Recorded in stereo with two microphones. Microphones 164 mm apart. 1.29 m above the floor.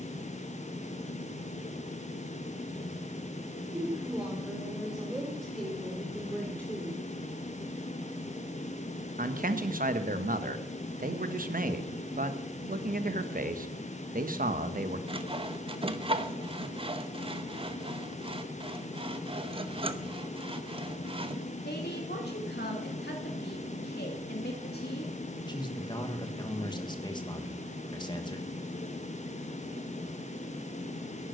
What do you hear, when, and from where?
3.7 s a woman speaking: 15° right (ahead or behind), 5 m; by 7.0 s 10° left (ahead or behind), 5 m
9.2 s a man speaking: 55° right (ahead or behind), 1.2 m
15.1 s sawing: 35° right (ahead or behind), 0.9 m
21.6 s a woman speaking: 80° left, 2.0 m
25.5 s a man speaking: 25° left (ahead or behind), 1.6 m